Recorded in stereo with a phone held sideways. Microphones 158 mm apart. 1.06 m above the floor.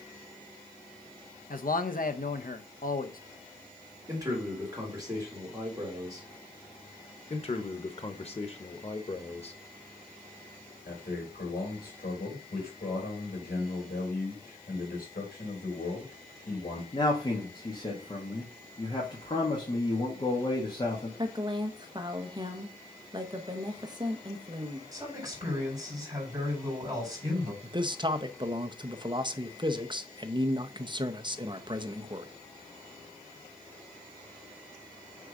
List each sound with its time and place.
1.5 s a man speaking: 60° left (ahead or behind), 0.8 m
4.1 s a man speaking: 25° right (ahead or behind), 3 m
7.3 s a man speaking: 40° left (ahead or behind), 1.0 m
10.8 s a man speaking: 75° left (ahead or behind), 3.5 m
16.9 s a man speaking: 35° left (ahead or behind), 1.9 m
21.2 s a woman speaking: 30° right (ahead or behind), 1.2 m
24.9 s a man speaking: 25° right (ahead or behind), 4 m
27.6 s a man speaking: 30° right (ahead or behind), 0.7 m